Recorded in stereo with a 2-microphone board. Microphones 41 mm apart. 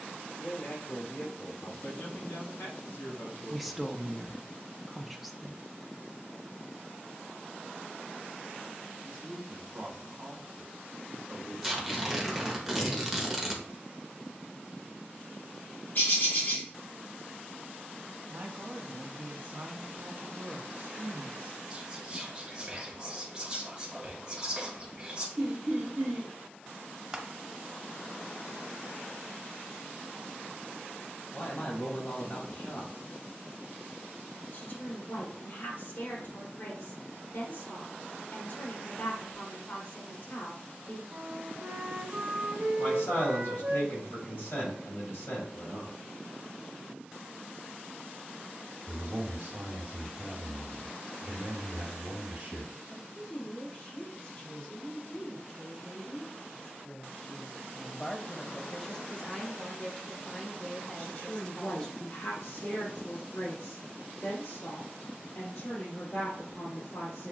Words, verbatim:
We stole near, cautiously. My garden will be a sign of all the world. Why am I rolling all about the shop? She turned white and half stared toward Grace, then stopped, and turning her back upon the Transcendental, began. My silence was taken for consent, and the descent went on. There was only science in the cabin room. The men who had won the ship. A pretty near ship's chosen indeed, true lady. Embarked on a propitious design wandered to define grey head. She turned white and half stared toward Grace, then stopped, and turning her back upon the five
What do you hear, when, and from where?
0.4 s a man speaking: 45° left (ahead or behind), 2.5 m
1.8 s a man speaking: 65° left (ahead or behind), 1.7 m
3.5 s a woman speaking: centre (ahead or behind), 0.5 m
9.0 s a woman speaking: 40° right (ahead or behind), 1.3 m
11.6 s tearing paper: 10° right (ahead or behind), 0.9 m
15.9 s a bird: 50° left (ahead or behind), 2.5 m
18.3 s a woman speaking: 45° right (ahead or behind), 0.8 m
21.7 s whispering: 20° right (ahead or behind), 1.1 m
25.4 s laughter: 60° right (ahead or behind), 2 m
27.1 s crushing: 20° right (ahead or behind), 0.6 m
31.3 s a man speaking: 45° left (ahead or behind), 0.9 m
34.5 s a woman speaking: 45° left (ahead or behind), 2.5 m
41.1 s a flute: 70° right (ahead or behind), 1.8 m
42.8 s a man speaking: 60° left (ahead or behind), 2.5 m
48.9 s a man speaking: 55° right (ahead or behind), 1.8 m
52.9 s a woman speaking: 20° left (ahead or behind), 1.5 m
57.7 s a man speaking: 20° left (ahead or behind), 0.6 m
59.1 s a woman speaking: 20° left (ahead or behind), 0.8 m
61.0 s a woman speaking: 40° left (ahead or behind), 2 m